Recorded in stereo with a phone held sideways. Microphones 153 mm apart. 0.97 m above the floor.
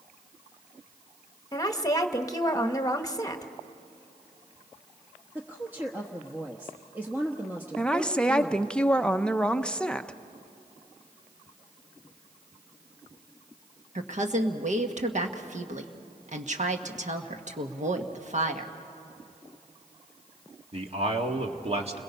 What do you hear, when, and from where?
1.5 s a woman speaking: 25° left (ahead or behind), 1.3 m
5.3 s a woman speaking: 15° right (ahead or behind), 1.0 m
7.8 s a woman speaking: 5° left (ahead or behind), 0.7 m
13.9 s a woman speaking: 50° right (ahead or behind), 1.4 m
20.7 s a man speaking: 45° right (ahead or behind), 1.8 m